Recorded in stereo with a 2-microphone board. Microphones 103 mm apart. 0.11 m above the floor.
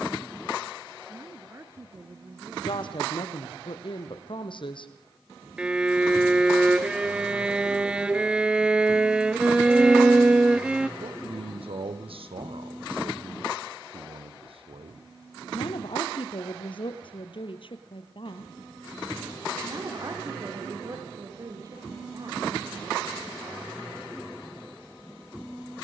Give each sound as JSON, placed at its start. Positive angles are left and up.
{"t": 1.1, "sound": "a woman speaking", "side_deg": -30, "distance_m": 1.9}
{"t": 2.6, "sound": "a woman speaking", "side_deg": 55, "distance_m": 4.0}
{"t": 5.6, "sound": "a violin", "side_deg": -10, "distance_m": 0.9}
{"t": 11.0, "sound": "a man speaking", "side_deg": -70, "distance_m": 3.5}
{"t": 15.5, "sound": "a woman speaking", "side_deg": 60, "distance_m": 2.5}
{"t": 19.6, "sound": "a woman speaking", "side_deg": -35, "distance_m": 8.5}